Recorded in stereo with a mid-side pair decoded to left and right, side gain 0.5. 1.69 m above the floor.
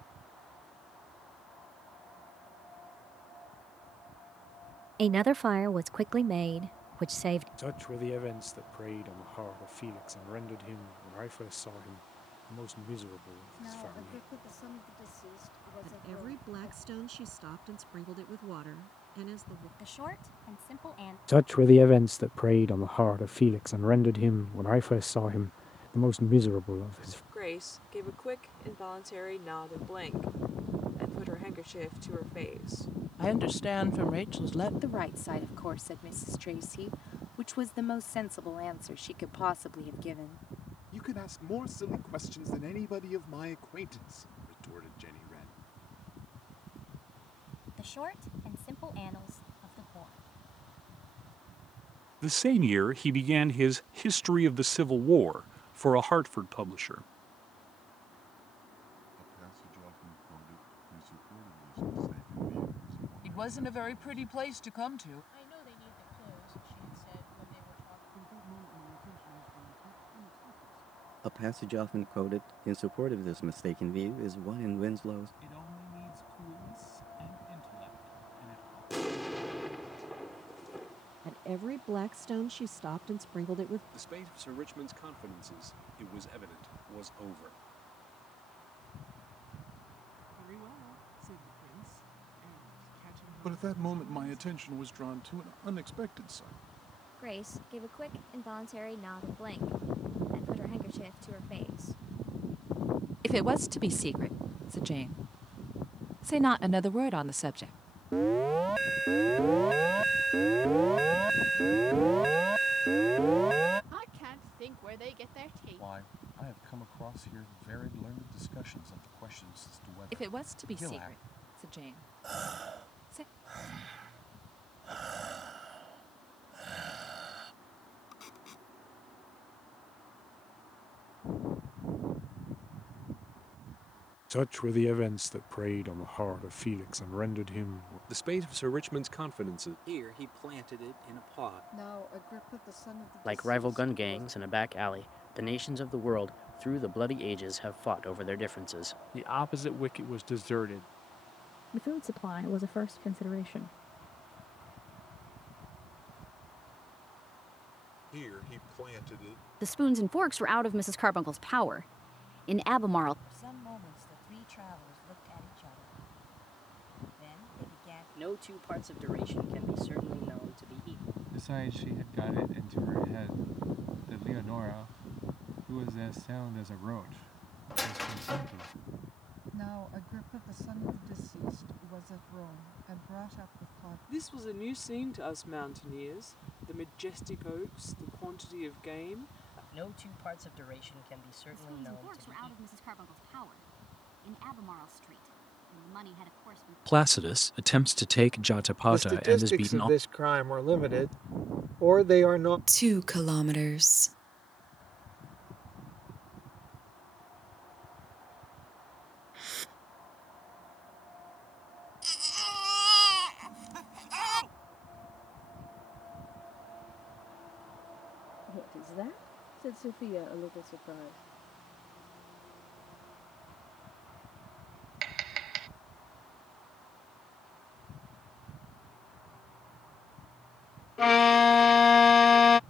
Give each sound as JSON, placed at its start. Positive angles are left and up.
{"t": 5.0, "sound": "a woman speaking", "azimuth_deg": -40}
{"t": 7.6, "sound": "a man speaking", "azimuth_deg": 30}
{"t": 13.6, "sound": "a woman speaking", "azimuth_deg": 55}
{"t": 15.8, "sound": "a woman speaking", "azimuth_deg": -65}
{"t": 19.8, "sound": "a woman speaking", "azimuth_deg": 45}
{"t": 21.3, "sound": "a man speaking", "azimuth_deg": 25}
{"t": 27.3, "sound": "a woman speaking", "azimuth_deg": 15}
{"t": 33.2, "sound": "a woman speaking", "azimuth_deg": 35}
{"t": 34.8, "sound": "a woman speaking", "azimuth_deg": 65}
{"t": 40.9, "sound": "a man speaking", "azimuth_deg": 55}
{"t": 47.8, "sound": "a woman speaking", "azimuth_deg": 50}
{"t": 52.2, "sound": "a man speaking", "azimuth_deg": -40}
{"t": 59.2, "sound": "a man speaking", "azimuth_deg": -40}
{"t": 63.2, "sound": "a woman speaking", "azimuth_deg": 45}
{"t": 65.3, "sound": "a woman speaking", "azimuth_deg": 65}
{"t": 68.1, "sound": "a man speaking", "azimuth_deg": -45}
{"t": 71.2, "sound": "a man speaking", "azimuth_deg": -60}
{"t": 75.4, "sound": "a man speaking", "azimuth_deg": 20}
{"t": 78.9, "sound": "an explosion", "azimuth_deg": 0}
{"t": 81.2, "sound": "a woman speaking", "azimuth_deg": -50}
{"t": 83.9, "sound": "a man speaking", "azimuth_deg": -55}
{"t": 90.4, "sound": "a woman speaking", "azimuth_deg": -65}
{"t": 93.4, "sound": "a man speaking", "azimuth_deg": -55}
{"t": 97.2, "sound": "a woman speaking", "azimuth_deg": 0}
{"t": 103.2, "sound": "a woman speaking", "azimuth_deg": -10}
{"t": 108.1, "sound": "an alarm", "azimuth_deg": -15}
{"t": 113.9, "sound": "a woman speaking", "azimuth_deg": -70}
{"t": 115.8, "sound": "a man speaking", "azimuth_deg": 40}
{"t": 120.1, "sound": "a woman speaking", "azimuth_deg": -15}
{"t": 122.2, "sound": "a gasp", "azimuth_deg": -40}
{"t": 128.1, "sound": "tape being pulled", "azimuth_deg": 45}
{"t": 134.3, "sound": "a man speaking", "azimuth_deg": 15}
{"t": 138.1, "sound": "a man speaking", "azimuth_deg": -20}
{"t": 139.9, "sound": "a man speaking", "azimuth_deg": -60}
{"t": 141.7, "sound": "a woman speaking", "azimuth_deg": 35}
{"t": 143.2, "sound": "a man speaking", "azimuth_deg": 25}
{"t": 149.1, "sound": "a man speaking", "azimuth_deg": 40}
{"t": 151.7, "sound": "a woman speaking", "azimuth_deg": 40}
{"t": 158.1, "sound": "a man speaking", "azimuth_deg": 25}
{"t": 159.6, "sound": "a woman speaking", "azimuth_deg": -10}
{"t": 163.2, "sound": "a woman speaking", "azimuth_deg": 40}
{"t": 168.2, "sound": "a man speaking", "azimuth_deg": -25}
{"t": 171.3, "sound": "a man speaking", "azimuth_deg": -50}
{"t": 177.7, "sound": "a squeak", "azimuth_deg": 15}
{"t": 179.5, "sound": "a woman speaking", "azimuth_deg": -65}
{"t": 184.1, "sound": "a woman speaking", "azimuth_deg": 15}
{"t": 189.7, "sound": "a man speaking", "azimuth_deg": 40}
{"t": 191.5, "sound": "a woman speaking", "azimuth_deg": -65}
{"t": 196.9, "sound": "a man speaking", "azimuth_deg": -5}
{"t": 198.9, "sound": "a man speaking", "azimuth_deg": -50}
{"t": 202.7, "sound": "a woman speaking", "azimuth_deg": -20}
{"t": 209.3, "sound": "a whoosh", "azimuth_deg": -55}
{"t": 212.0, "sound": "a baby crying", "azimuth_deg": -10}
{"t": 213.4, "sound": "laughter", "azimuth_deg": -55}
{"t": 218.5, "sound": "a woman speaking", "azimuth_deg": 70}
{"t": 225.0, "sound": "tapping", "azimuth_deg": -60}
{"t": 231.0, "sound": "a violin", "azimuth_deg": 35}